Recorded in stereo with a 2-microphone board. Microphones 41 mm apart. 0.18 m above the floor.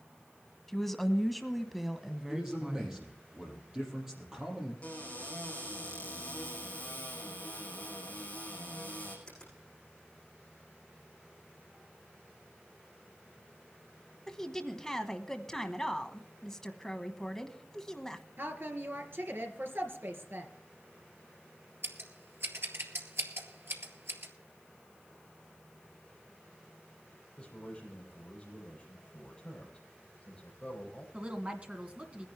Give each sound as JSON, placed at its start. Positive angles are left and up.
{"t": 0.7, "sound": "a woman speaking", "side_deg": 5, "distance_m": 1.0}
{"t": 2.3, "sound": "a man speaking", "side_deg": -15, "distance_m": 5.0}
{"t": 4.8, "sound": "a cupboard door", "side_deg": 35, "distance_m": 6.0}
{"t": 9.3, "sound": "a finger snap", "side_deg": 20, "distance_m": 9.0}
{"t": 14.3, "sound": "a woman speaking", "side_deg": 10, "distance_m": 1.2}
{"t": 18.4, "sound": "a woman speaking", "side_deg": -60, "distance_m": 2.5}
{"t": 21.8, "sound": "scissors", "side_deg": -70, "distance_m": 1.8}
{"t": 27.4, "sound": "a man speaking", "side_deg": 20, "distance_m": 7.0}
{"t": 31.1, "sound": "a woman speaking", "side_deg": -30, "distance_m": 2.0}